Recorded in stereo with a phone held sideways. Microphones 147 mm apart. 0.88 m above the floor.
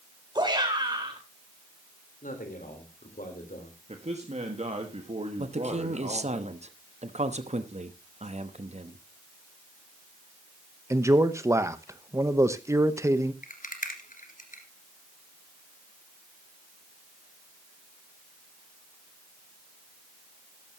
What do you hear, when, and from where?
0.3 s a shout: 30° right (ahead or behind), 4 m
2.2 s a man speaking: 65° left (ahead or behind), 3.5 m
3.9 s a man speaking: 45° right (ahead or behind), 1.5 m
5.4 s a woman speaking: 50° right (ahead or behind), 0.9 m
10.9 s a man speaking: 20° right (ahead or behind), 0.8 m
13.4 s a rattle: 65° left (ahead or behind), 1.9 m